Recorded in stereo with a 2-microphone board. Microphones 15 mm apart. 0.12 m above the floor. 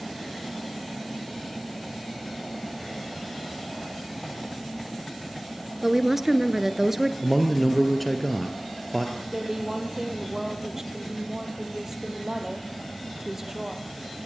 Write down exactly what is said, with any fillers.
But we must remember that those were Among the number which I got, what? If there be one thing in the world which can do more for you than another, 'tis joy.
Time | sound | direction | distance
5.8 | a woman speaking | 20° right (ahead or behind) | 1.6 m
7.2 | a man speaking | 5° left (ahead or behind) | 3 m
9.2 | a woman speaking | 25° right (ahead or behind) | 4 m